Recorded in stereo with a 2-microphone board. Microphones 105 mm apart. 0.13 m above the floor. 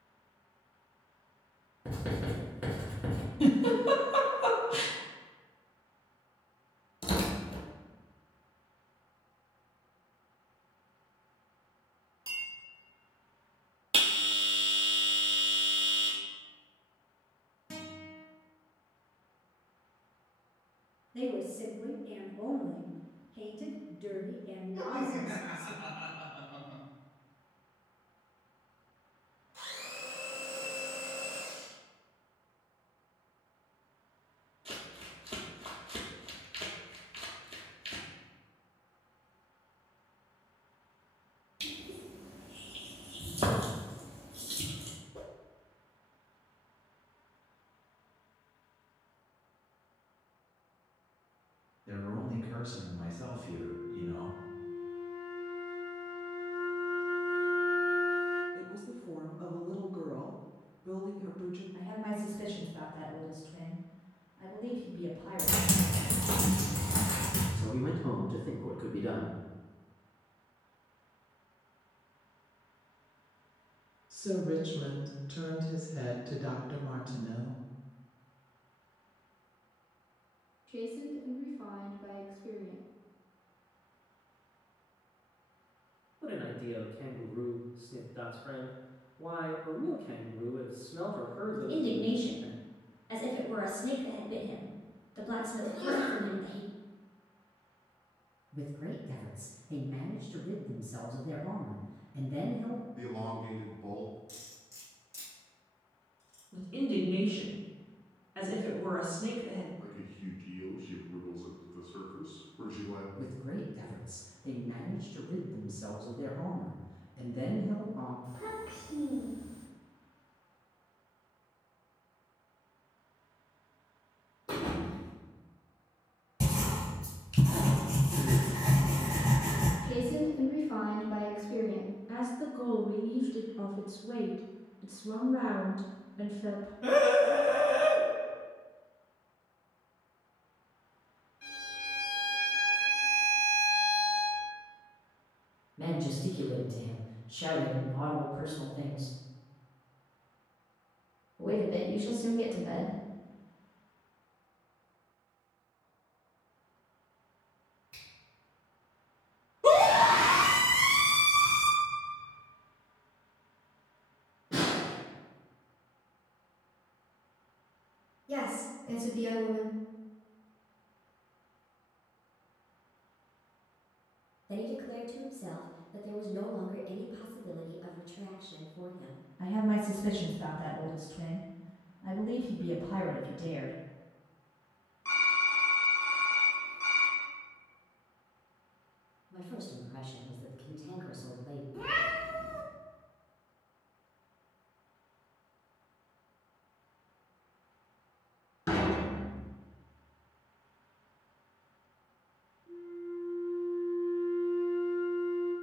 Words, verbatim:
They were simply and only painted, dirty, and nauseous. There were only Carson and myself here, you know. It was the form of a little girl building a bridge of... I have my suspicions about that oldest twin. I believe he'd be a pirate. So we went home to think what could be done. Sir Richmond turned his head to Doctor Martineau. Chastened and refined by experience. What an idea of kangaroo, sniffed Dot's friend. Why, a real kangaroo would have smelled or heard those... Indignation, as if it were a snake that had bit him. The blacksmith hurled from him the heat. With great efforts, they managed to rid themselves of their armor, and then held the elongated bowl. With indignation, as if it were a snake that had... Like a huge eel, she wriggles up to the surface. Where does she land? With great efforts, they managed to rid themselves of their armor, and then held on. Puppy. Chastened and refined by experience. As the gull relieved it of its weight, it swung round and fell. Men gesticulated to him, shouting inaudible personal things. Wait a bit, you shall soon get to bed. Yes, answered the young woman. Then he declared to himself that there was no longer any possibility of retraction for him. I have my suspicions about that oldest twin. I believe he'd be a pirate if he dared. My first impression was that the cantankerous old lady...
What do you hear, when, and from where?
1.9 s writing: 15° right (ahead or behind), 1.3 m
3.4 s a giggle: 75° left (ahead or behind), 0.8 m
7.0 s tearing paper: 60° left (ahead or behind), 0.8 m
12.3 s a clink: 35° right (ahead or behind), 1.2 m
13.9 s a bell: 70° right (ahead or behind), 0.7 m
17.7 s a guitar: 5° left (ahead or behind), 1.0 m
21.1 s a woman speaking: 5° right (ahead or behind), 1.5 m
24.7 s laughter: 10° left (ahead or behind), 1.8 m
29.5 s a blender: 20° right (ahead or behind), 2.0 m
34.6 s crumpling: 75° right (ahead or behind), 0.8 m
41.6 s crushing: 85° right, 0.8 m
45.1 s a whoosh: 40° left (ahead or behind), 1.3 m
51.9 s a man speaking: 10° right (ahead or behind), 1.4 m
53.5 s a flute: 35° left (ahead or behind), 0.7 m
58.5 s a woman speaking: 20° right (ahead or behind), 1.6 m
61.7 s a woman speaking: 45° right (ahead or behind), 1.9 m
65.4 s typing on a keyboard: 40° left (ahead or behind), 1.1 m
67.5 s a man speaking: 15° right (ahead or behind), 1.4 m
74.1 s a woman speaking: 10° right (ahead or behind), 1.3 m
80.7 s a woman speaking: 25° right (ahead or behind), 1.4 m
86.2 s a man speaking: 20° right (ahead or behind), 1.2 m
91.5 s a woman speaking: 35° left (ahead or behind), 1.6 m
95.6 s a sneeze: 5° left (ahead or behind), 1.4 m
98.5 s a man speaking: 20° right (ahead or behind), 1.6 m
102.9 s a man speaking: 15° left (ahead or behind), 1.1 m
104.3 s cutlery clinking: 30° right (ahead or behind), 1.3 m
106.5 s a woman speaking: 15° right (ahead or behind), 1.0 m
109.8 s a man speaking: 10° left (ahead or behind), 1.1 m
113.1 s a man speaking: 40° left (ahead or behind), 1.3 m
118.2 s a child speaking: 40° right (ahead or behind), 1.9 m
124.5 s a thud: 40° left (ahead or behind), 1.4 m
126.4 s writing: 40° right (ahead or behind), 1.1 m
129.8 s a woman speaking: 35° left (ahead or behind), 1.4 m
132.1 s a woman speaking: 25° left (ahead or behind), 1.3 m
136.8 s a scream: 5° left (ahead or behind), 1.1 m
141.4 s a violin: 25° right (ahead or behind), 1.6 m
145.8 s a man speaking: 20° left (ahead or behind), 1.5 m
151.4 s a woman speaking: 20° left (ahead or behind), 1.5 m
157.9 s a finger snap: 15° right (ahead or behind), 1.4 m
159.6 s a scream: 35° right (ahead or behind), 1.5 m
164.5 s a snare drum: centre (ahead or behind), 1.6 m
168.3 s a woman speaking: 15° right (ahead or behind), 2.0 m
174.5 s a woman speaking: 35° left (ahead or behind), 1.2 m
179.4 s a woman speaking: 40° left (ahead or behind), 1.3 m
185.1 s typing on a keyboard: 25° left (ahead or behind), 1.1 m
189.3 s a woman speaking: 5° right (ahead or behind), 1.1 m
191.7 s a cat meowing: 10° left (ahead or behind), 0.6 m
198.7 s dishes clattering: 25° left (ahead or behind), 1.0 m
202.7 s a flute: 30° left (ahead or behind), 1.5 m